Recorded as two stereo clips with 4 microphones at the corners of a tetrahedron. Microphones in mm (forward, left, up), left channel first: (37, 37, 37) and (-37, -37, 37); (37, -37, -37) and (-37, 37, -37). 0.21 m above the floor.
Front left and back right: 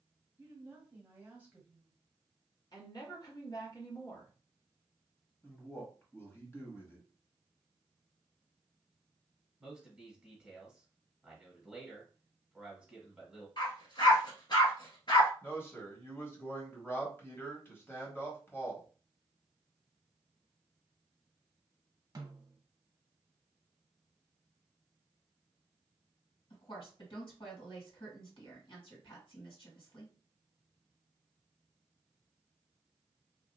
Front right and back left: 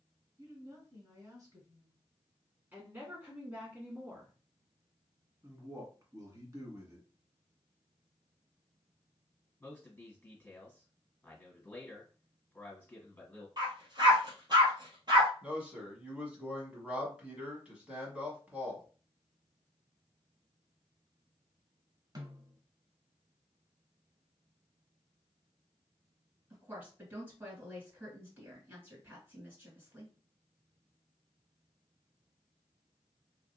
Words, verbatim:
You do nothing I ask of you, and never coming back any more. And what will he do with it? Most of these details I noted later, for I was given but little... No, sir, you was going to rob Peter to stand off Paul. Of course, but don't spoil the lace curtains, dear, answered Patsy mischievously.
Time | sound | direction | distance
0.4 | a woman speaking | 160° left | 1.6 m
2.7 | a woman speaking | 70° left | 1.6 m
5.4 | a man speaking | 100° left | 1.4 m
9.6 | a man speaking | 65° right | 1.4 m
13.6 | a dog barking | 90° left | 1.5 m
15.4 | a man speaking | 75° left | 1.2 m
22.1 | a snare drum | 175° left | 1.1 m
26.5 | a woman speaking | 70° left | 2 m